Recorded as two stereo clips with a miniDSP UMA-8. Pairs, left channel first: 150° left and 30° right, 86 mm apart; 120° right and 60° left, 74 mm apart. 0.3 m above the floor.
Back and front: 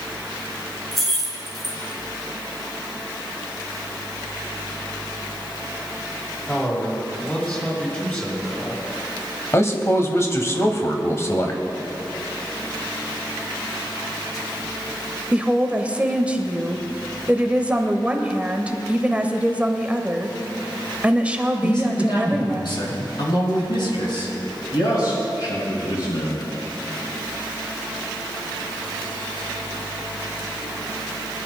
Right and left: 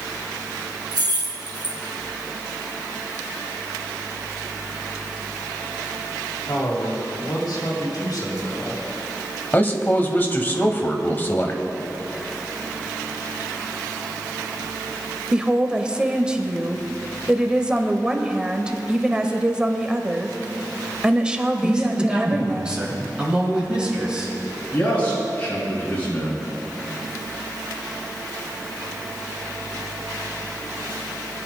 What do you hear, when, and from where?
0.9 s keys jangling: 60° left, 2.5 m
6.5 s a man speaking: 145° right, 4 m
9.5 s a man speaking: 170° right, 1.4 m
15.3 s a woman speaking: 10° left, 0.9 m
21.6 s a man speaking: 135° left, 4 m
24.7 s a man speaking: 175° left, 4 m